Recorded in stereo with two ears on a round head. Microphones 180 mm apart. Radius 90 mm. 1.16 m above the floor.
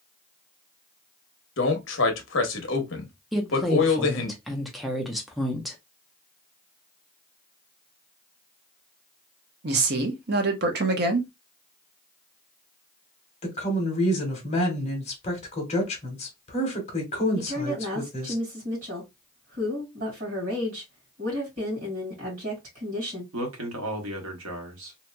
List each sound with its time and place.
1.6 s a man speaking: 65° left (ahead or behind), 1.0 m
3.3 s a woman speaking: centre (ahead or behind), 0.8 m
9.6 s a woman speaking: 55° right (ahead or behind), 0.8 m
13.4 s a woman speaking: 30° left (ahead or behind), 1.4 m
17.4 s a woman speaking: 40° right (ahead or behind), 1.9 m
23.3 s a man speaking: 75° right (ahead or behind), 1.1 m